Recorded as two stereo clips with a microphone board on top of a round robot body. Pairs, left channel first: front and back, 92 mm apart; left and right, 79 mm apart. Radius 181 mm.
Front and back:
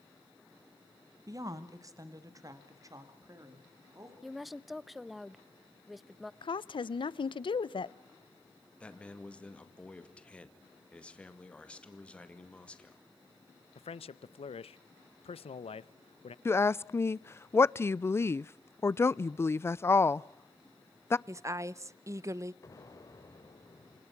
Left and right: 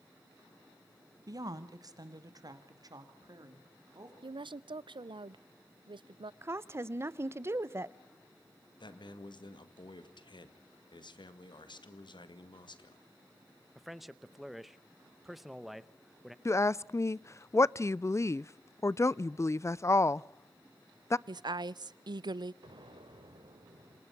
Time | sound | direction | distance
1.3 | a woman speaking | 130° right | 1.2 m
4.2 | a woman speaking | 90° right | 0.7 m
6.4 | a woman speaking | 30° right | 0.7 m
8.8 | a man speaking | 80° left | 2 m
13.8 | a man speaking | straight ahead | 0.8 m
16.4 | a woman speaking | 55° left | 0.5 m
21.3 | a woman speaking | 120° right | 0.6 m
22.6 | an explosion | 55° right | 1.4 m